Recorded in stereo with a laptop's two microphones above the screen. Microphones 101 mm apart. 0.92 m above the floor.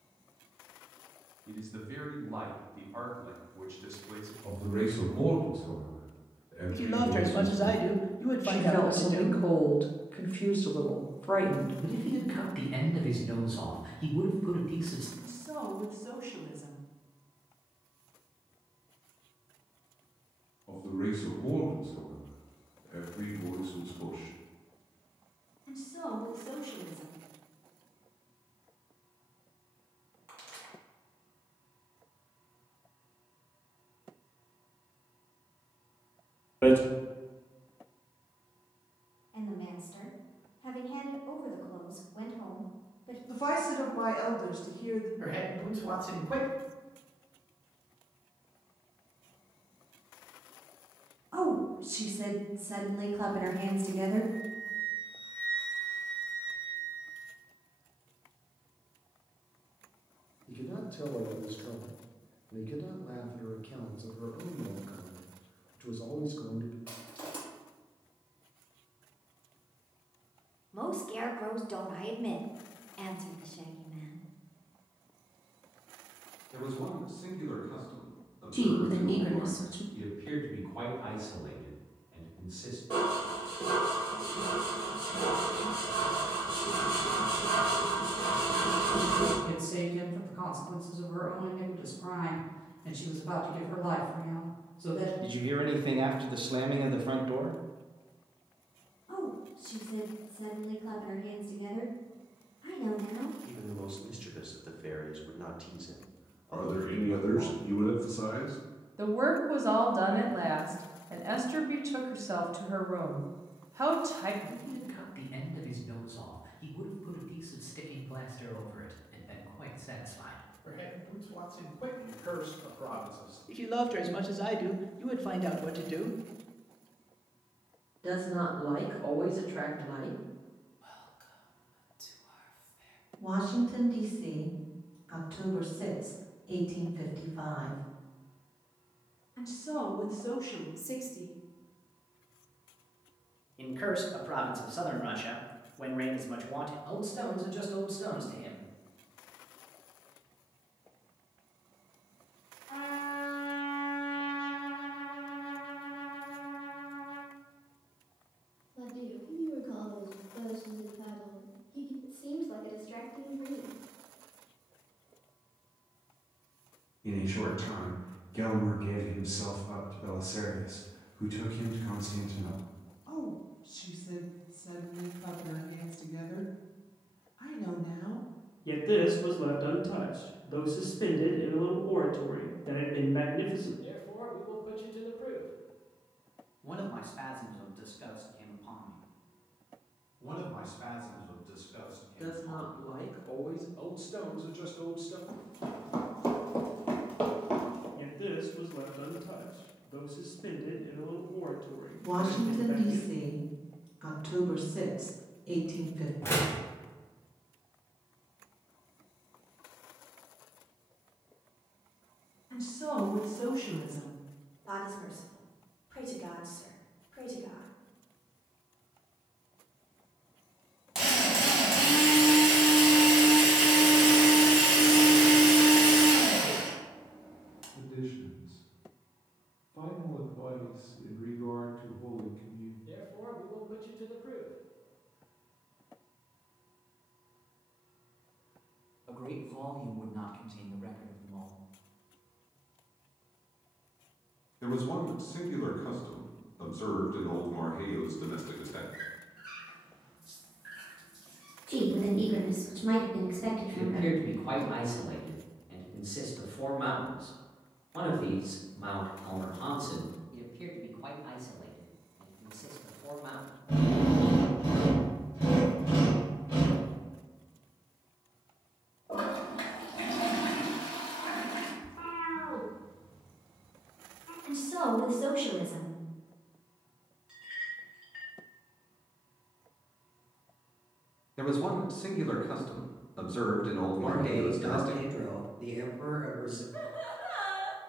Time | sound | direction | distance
1.5 | a man speaking | 30° right (ahead or behind) | 0.7 m
4.4 | a man speaking | 15° left (ahead or behind) | 1.8 m
6.7 | a man speaking | 35° left (ahead or behind) | 0.5 m
8.4 | a woman speaking | 20° left (ahead or behind) | 0.6 m
11.8 | a man speaking | 5° left (ahead or behind) | 0.6 m
15.2 | a woman speaking | 25° right (ahead or behind) | 0.7 m
20.7 | a man speaking | 30° left (ahead or behind) | 0.6 m
25.7 | a woman speaking | 40° left (ahead or behind) | 1.5 m
30.3 | a pop | 25° right (ahead or behind) | 1.4 m
36.6 | hammering | 20° left (ahead or behind) | 0.6 m
39.3 | a woman speaking | 65° left (ahead or behind) | 1.1 m
43.3 | a woman speaking | 45° left (ahead or behind) | 0.6 m
45.2 | a man speaking | 20° right (ahead or behind) | 1.8 m
51.3 | a woman speaking | 25° right (ahead or behind) | 0.8 m
54.3 | a flute | centre (ahead or behind) | 1.2 m
60.5 | a man speaking | 15° left (ahead or behind) | 0.8 m
66.9 | crushing | 15° left (ahead or behind) | 1.4 m
70.7 | a woman speaking | 10° left (ahead or behind) | 0.6 m
76.5 | a man speaking | centre (ahead or behind) | 1.4 m
78.5 | a woman speaking | 40° left (ahead or behind) | 0.5 m
79.9 | a man speaking | 10° right (ahead or behind) | 1.8 m
82.9 | dishes clattering | 10° left (ahead or behind) | 1.8 m
89.4 | a woman speaking | 10° left (ahead or behind) | 0.9 m
95.2 | a man speaking | 55° right (ahead or behind) | 0.5 m
99.1 | a woman speaking | 55° left (ahead or behind) | 0.9 m
103.5 | a man speaking | 10° right (ahead or behind) | 0.6 m
106.5 | a man speaking | 35° left (ahead or behind) | 0.5 m
109.0 | a woman speaking | 30° right (ahead or behind) | 0.6 m
114.4 | a man speaking | 25° left (ahead or behind) | 0.8 m
120.6 | a man speaking | 75° left (ahead or behind) | 1.2 m
122.0 | a man speaking | 40° right (ahead or behind) | 0.9 m
123.5 | a man speaking | 5° left (ahead or behind) | 0.6 m
128.0 | a woman speaking | 15° right (ahead or behind) | 1.0 m
130.8 | whispering | 10° left (ahead or behind) | 0.9 m
133.2 | a woman speaking | 15° right (ahead or behind) | 1.9 m
139.4 | a woman speaking | 35° left (ahead or behind) | 0.9 m
140.8 | a woman speaking | 35° left (ahead or behind) | 0.6 m
143.6 | a man speaking | 5° left (ahead or behind) | 0.6 m
146.8 | a man speaking | 5° left (ahead or behind) | 1.2 m
152.7 | a trumpet | 60° left (ahead or behind) | 0.7 m
158.8 | a woman speaking | 60° left (ahead or behind) | 1.3 m
162.0 | a woman speaking | 55° left (ahead or behind) | 1.1 m
167.0 | a man speaking | 35° left (ahead or behind) | 1.7 m
173.1 | a woman speaking | 50° left (ahead or behind) | 0.7 m
178.7 | a man speaking | 45° left (ahead or behind) | 0.9 m
183.8 | a man speaking | 80° left | 1.1 m
186.6 | a man speaking | 20° left (ahead or behind) | 1.0 m
190.2 | a man speaking | 15° left (ahead or behind) | 1.9 m
192.2 | a woman speaking | 35° left (ahead or behind) | 0.9 m
193.8 | a man speaking | 10° left (ahead or behind) | 2.0 m
195.3 | running footsteps | 55° left (ahead or behind) | 1.5 m
198.0 | a man speaking | 50° left (ahead or behind) | 0.7 m
202.0 | a woman speaking | 10° right (ahead or behind) | 1.1 m
206.2 | a door slam | 25° left (ahead or behind) | 0.5 m
212.5 | a woman speaking | 35° left (ahead or behind) | 1.6 m
214.7 | a woman speaking | centre (ahead or behind) | 1.9 m
220.9 | a drill | 5° right (ahead or behind) | 0.8 m
227.7 | a man speaking | 75° left (ahead or behind) | 0.9 m
232.8 | a man speaking | 30° left (ahead or behind) | 1.7 m
239.1 | a man speaking | 10° left (ahead or behind) | 1.0 m
244.6 | a man speaking | 30° left (ahead or behind) | 0.7 m
248.9 | a squeak | centre (ahead or behind) | 1.4 m
251.7 | a woman speaking | 20° right (ahead or behind) | 0.9 m
253.7 | a man speaking | 10° left (ahead or behind) | 1.5 m
260.3 | a man speaking | 30° right (ahead or behind) | 0.9 m
263.7 | a drill | 25° left (ahead or behind) | 1.5 m
269.1 | a toilet flushing | 70° left (ahead or behind) | 1.2 m
271.8 | a cat meowing | 65° left (ahead or behind) | 1.3 m
274.4 | a woman speaking | 15° right (ahead or behind) | 1.2 m
277.3 | a clink | 5° right (ahead or behind) | 0.9 m
281.4 | a man speaking | 10° left (ahead or behind) | 0.5 m
283.9 | a man speaking | 5° right (ahead or behind) | 0.8 m
286.7 | laughter | 20° left (ahead or behind) | 0.9 m